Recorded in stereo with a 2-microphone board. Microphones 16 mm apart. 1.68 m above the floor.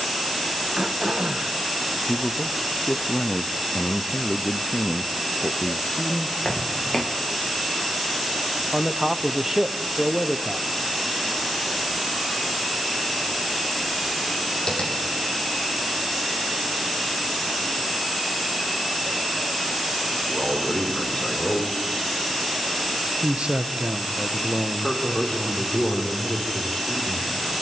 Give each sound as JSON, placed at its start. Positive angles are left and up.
{"t": 0.8, "sound": "throat clearing", "side_deg": -55, "distance_m": 1.5}
{"t": 2.1, "sound": "a man speaking", "side_deg": 70, "distance_m": 0.7}
{"t": 6.5, "sound": "footsteps", "side_deg": 20, "distance_m": 2.0}
{"t": 8.7, "sound": "a man speaking", "side_deg": -25, "distance_m": 1.0}
{"t": 14.7, "sound": "tapping", "side_deg": 80, "distance_m": 5.0}
{"t": 20.3, "sound": "a man speaking", "side_deg": 85, "distance_m": 5.5}
{"t": 23.2, "sound": "a man speaking", "side_deg": -65, "distance_m": 1.0}
{"t": 24.8, "sound": "a man speaking", "side_deg": 75, "distance_m": 4.0}